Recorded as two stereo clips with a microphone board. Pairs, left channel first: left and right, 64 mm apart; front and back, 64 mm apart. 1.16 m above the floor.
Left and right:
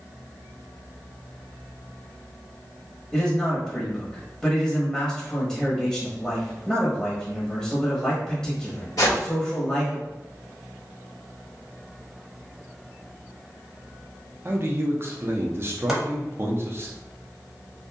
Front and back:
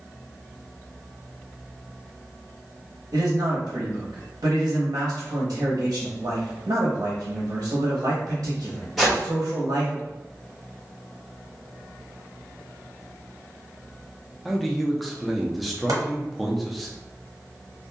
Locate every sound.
3.1 s a man speaking: 175° left, 0.8 m
9.0 s a whoosh: 90° left, 1.3 m
14.4 s a man speaking: 90° right, 0.5 m
15.9 s chopping: 175° right, 0.9 m